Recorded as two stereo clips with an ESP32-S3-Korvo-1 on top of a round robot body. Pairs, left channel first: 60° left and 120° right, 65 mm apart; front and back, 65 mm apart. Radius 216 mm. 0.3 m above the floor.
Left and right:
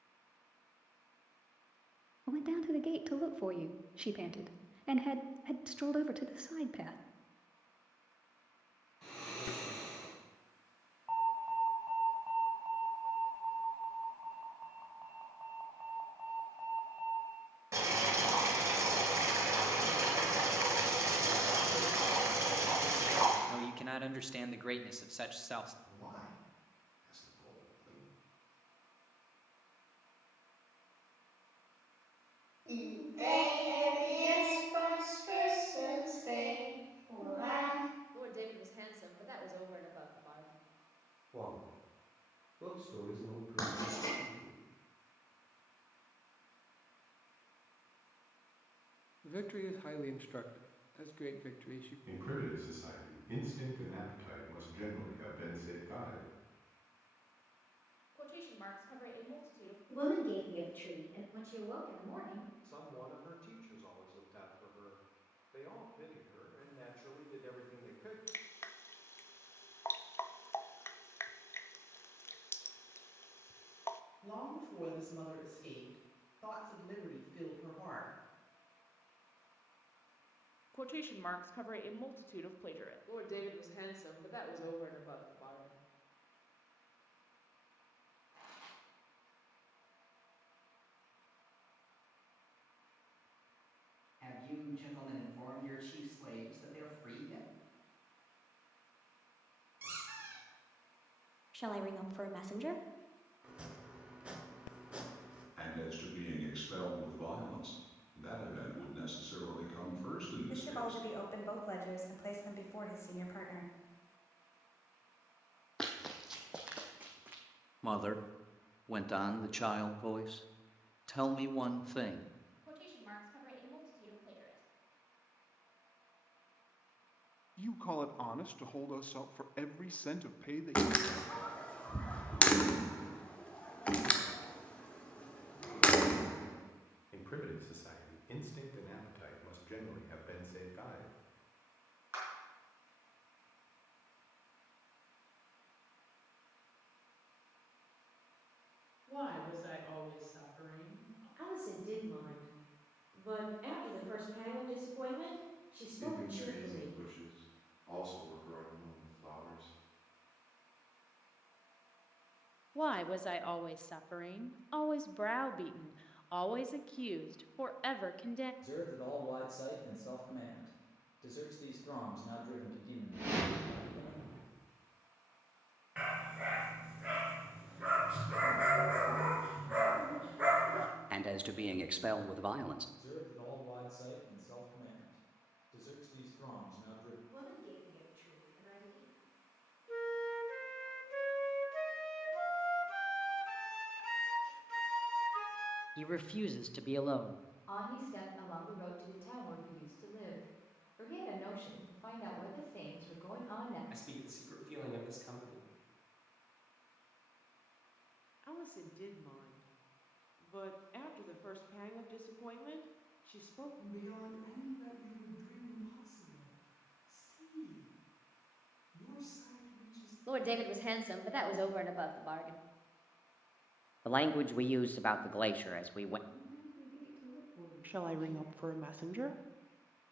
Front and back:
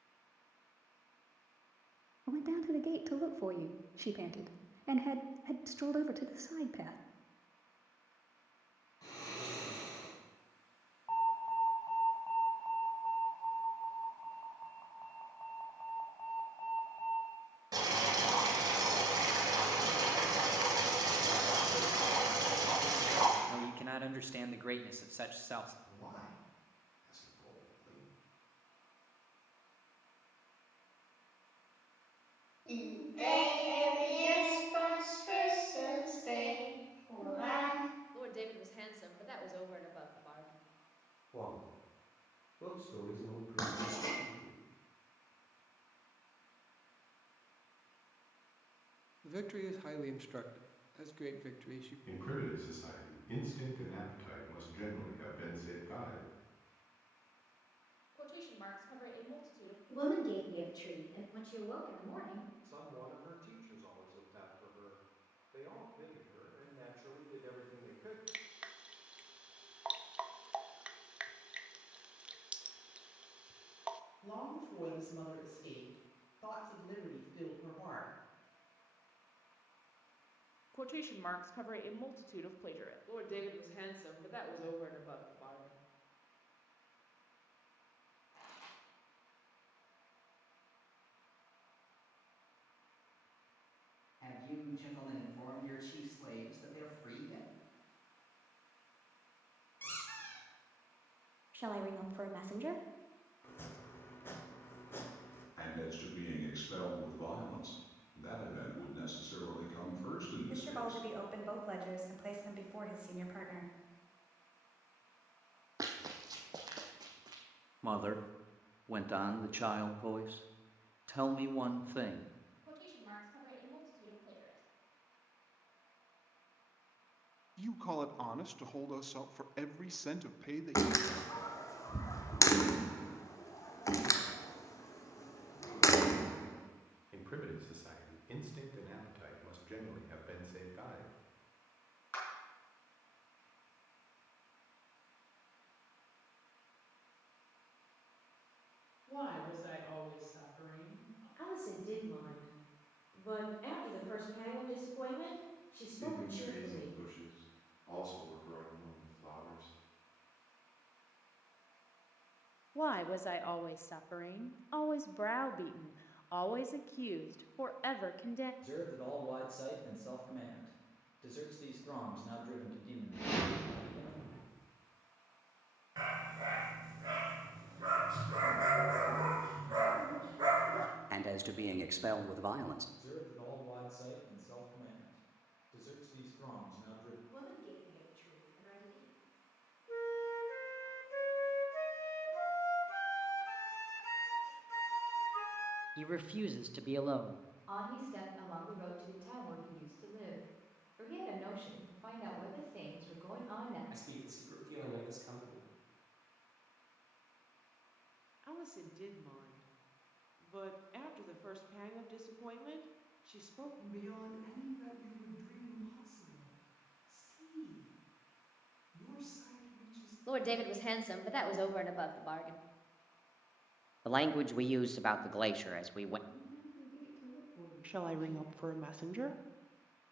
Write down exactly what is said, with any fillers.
"I went down to the gate to look for you," she panted, "and had had strolled over to the side path." No, you cannot understand the greatness of such self. Why? asked the pole boldly. They appeared Sponge's first Thursday. Why? Lord David was handsome, but that was over and above, Barb. Why? Love stories and old Christmas too. Victory is highly instructive. As great victory, she... In primitive society, instinct and appetite must generally have been safeguarded. Quotation marks cover a multitude of... Woman gave me a treat, and when she awoke in the morning... Someone of her teachers always looked out for her. They all pitied her and naturally did everything they could. Long before this mother escaped, thoughts of liberty filled her heart. Quotation marks cover a multitude of plagiarists. Lord David was handsome, but that was over and above, Barb. Have you gentlemen informed your chief slaves that they're free yet? Shall I ring up for a messenger? And as to being expelled with violence, that event would necessarily come first in this case. Mister Balderby opened both ledgers and placed them before his senior partner. Mother, went on the child voice, tell me one thing. Quotation marks cover a multitude of plagiarists. You call it honest to hold us up for every cent of pay that you... In primitive society, instinct and appetite must generally have been safeguarded. Why was I always suffering? Allison did mind. But after the first pang of disappointment, she spoke cheerfully. Trees and bushes also were growing among the flowers. Why was I always suffering, always browbeaten, always accused, forever condemned? Observed with all wide sight and self-command, deserts these throngs now driven to demon by the enemy. And as to being expelled with violence. Observed with all wide sight and self-command, deserts these throngs now driven. Woman gave me a treat, and I did eat. He refuses to be alone. On he stepped along the road to the town where he used to live. For he had a notion to find out what the things were going on now. I speak of the secret feeling of this company. Allison did mind. But after the first pang of disappointment, she spoke beyond any that we would dream possible. See, your sight reaches... Lord David was handsome, but that was over and above the bargain. The language we used about the glacier as we went... Shall I ring up for a messenger?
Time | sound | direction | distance
2.3 | a woman speaking | 170° left | 1.2 m
9.0 | snoring | 20° right | 4 m
11.1 | an alarm | 40° right | 3 m
17.7 | boiling | 165° right | 2.5 m
23.5 | a man speaking | 160° left | 1.2 m
25.8 | a man speaking | 25° right | 6 m
32.7 | singing | 75° right | 2.5 m
38.1 | a woman speaking | 85° right | 2 m
41.3 | a man speaking | 50° right | 2.5 m
43.6 | writing | 25° left | 3 m
49.2 | a man speaking | 100° left | 1.1 m
52.1 | a man speaking | 65° right | 4 m
58.1 | a woman speaking | 10° left | 3 m
59.9 | a woman speaking | straight ahead | 4.5 m
61.3 | a woman speaking | 70° right | 6 m
62.6 | a man speaking | 135° left | 2.5 m
68.3 | dripping | 110° left | 0.6 m
74.2 | a woman speaking | 20° right | 6.5 m
80.7 | a woman speaking | 25° left | 1.1 m
83.1 | a woman speaking | 55° left | 2 m
88.3 | a pop | 45° right | 5 m
94.2 | a man speaking | 20° right | 5.5 m
99.8 | a squeak | 60° right | 1.1 m
101.5 | a woman speaking | 150° left | 1.7 m
103.4 | chopping | 50° right | 1.8 m
105.6 | a man speaking | 25° right | 6 m
110.5 | a woman speaking | 105° left | 2.5 m
115.8 | running footsteps | 140° left | 0.7 m
117.8 | a man speaking | 140° left | 1.1 m
122.6 | a woman speaking | 165° left | 3 m
127.6 | a man speaking | 85° left | 0.9 m
130.8 | a door slam | 5° right | 1.5 m
137.1 | a man speaking | 115° left | 2.5 m
142.1 | a clap | 65° right | 4 m
149.1 | a woman speaking | 20° right | 6.5 m
151.4 | a woman speaking | 55° right | 2.5 m
156.0 | a man speaking | 25° right | 5.5 m
162.8 | a woman speaking | 5° right | 0.9 m
168.6 | a man speaking | 75° left | 1.8 m
173.1 | a whoosh | 55° right | 5.5 m
176.0 | a dog barking | 165° left | 2 m
181.1 | a man speaking | 175° left | 1.1 m
183.0 | a man speaking | 30° left | 2 m
187.2 | a woman speaking | 60° right | 4.5 m
189.9 | a flute | 15° right | 1.6 m
196.0 | a man speaking | 125° left | 1.0 m
197.7 | a woman speaking | 110° left | 3 m
203.9 | a man speaking | 155° left | 3 m
208.4 | a woman speaking | 110° left | 1.7 m
213.8 | a woman speaking | 85° left | 4 m
220.3 | a woman speaking | 65° right | 1.6 m
224.1 | a man speaking | 75° left | 0.9 m
226.3 | a woman speaking | 50° right | 5 m
227.8 | a woman speaking | 135° right | 1.2 m